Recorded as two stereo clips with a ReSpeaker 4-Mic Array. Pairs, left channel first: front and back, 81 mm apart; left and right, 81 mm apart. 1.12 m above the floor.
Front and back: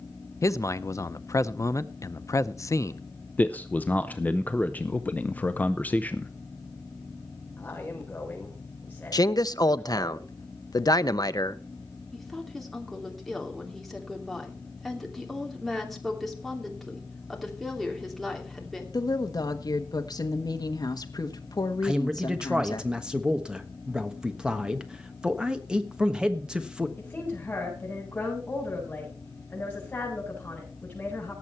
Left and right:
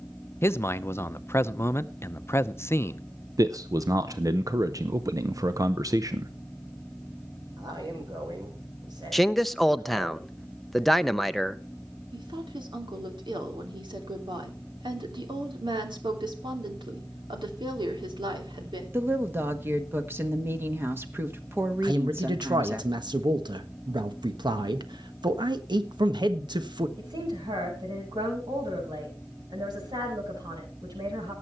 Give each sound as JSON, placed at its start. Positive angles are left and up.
{"t": 0.4, "sound": "a man speaking", "azimuth_deg": 40, "distance_m": 0.6}
{"t": 3.4, "sound": "a man speaking", "azimuth_deg": -65, "distance_m": 0.7}
{"t": 7.6, "sound": "a man speaking", "azimuth_deg": -70, "distance_m": 5.5}
{"t": 9.1, "sound": "a man speaking", "azimuth_deg": 0, "distance_m": 0.6}
{"t": 12.1, "sound": "a woman speaking", "azimuth_deg": -90, "distance_m": 3.0}
{"t": 18.9, "sound": "a woman speaking", "azimuth_deg": -30, "distance_m": 1.4}
{"t": 21.8, "sound": "a man speaking", "azimuth_deg": -100, "distance_m": 1.3}
{"t": 27.0, "sound": "a woman speaking", "azimuth_deg": -65, "distance_m": 7.0}